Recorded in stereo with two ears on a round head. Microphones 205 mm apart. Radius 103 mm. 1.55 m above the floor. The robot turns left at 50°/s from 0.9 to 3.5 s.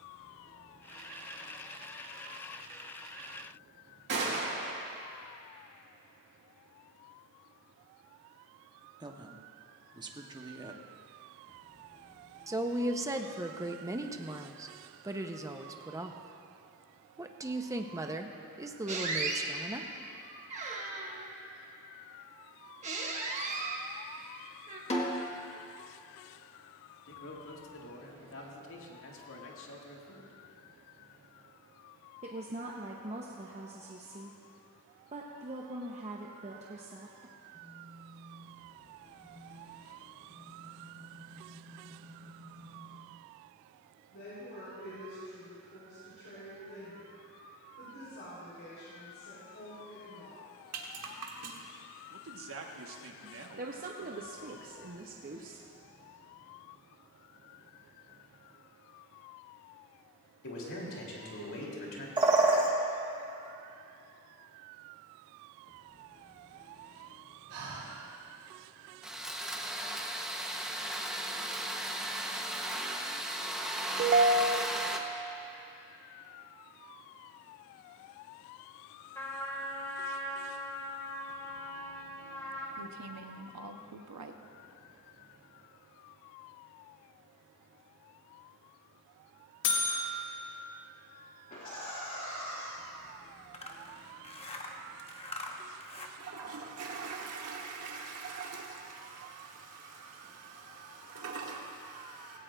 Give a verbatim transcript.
Help him, whispered Juliet. So we have said for a great many tomorrows, but it is always put off. What do you think, Mother? Is the little maid strong enough? Dick rode close to the door and without hesitation asked for a night's shelter and food. It was not like most of the houses you see, but the old woman had it built herself. There was something of the Sphinx in this goose. It was their intention to await the return. Came making all who bright.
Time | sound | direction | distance
4.1 | a gunshot | 50° right (ahead or behind) | 2 m
9.0 | a woman speaking | 20° right (ahead or behind) | 1.1 m
12.5 | a woman speaking | 15° right (ahead or behind) | 0.8 m
18.9 | a squeak | 30° right (ahead or behind) | 1.4 m
24.9 | a snare drum | 30° left (ahead or behind) | 1.6 m
27.1 | a man speaking | 65° left (ahead or behind) | 2.0 m
32.2 | a woman speaking | 30° right (ahead or behind) | 0.9 m
37.4 | a phone buzzing | 15° left (ahead or behind) | 3 m
44.1 | a woman speaking | 55° left (ahead or behind) | 4 m
50.7 | a rattle | 80° right | 1.5 m
52.1 | a man speaking | 65° right (ahead or behind) | 1.4 m
53.6 | a woman speaking | 40° right (ahead or behind) | 0.8 m
60.4 | a man speaking | 60° left (ahead or behind) | 3.5 m
62.2 | a bird | 20° right (ahead or behind) | 1.5 m
67.5 | breathing | 65° right (ahead or behind) | 3.5 m
69.0 | sawing | 5° right (ahead or behind) | 0.8 m
74.0 | a ringtone | 35° right (ahead or behind) | 0.6 m
79.2 | a trumpet | 10° left (ahead or behind) | 2.5 m
82.8 | a woman speaking | 85° right | 1.0 m
89.6 | a buzzer | 70° left (ahead or behind) | 1.6 m
91.5 | laughter | 40° left (ahead or behind) | 2.5 m
93.5 | a zipper | 25° left (ahead or behind) | 1.0 m
96.2 | a toilet flushing | 75° right (ahead or behind) | 1.3 m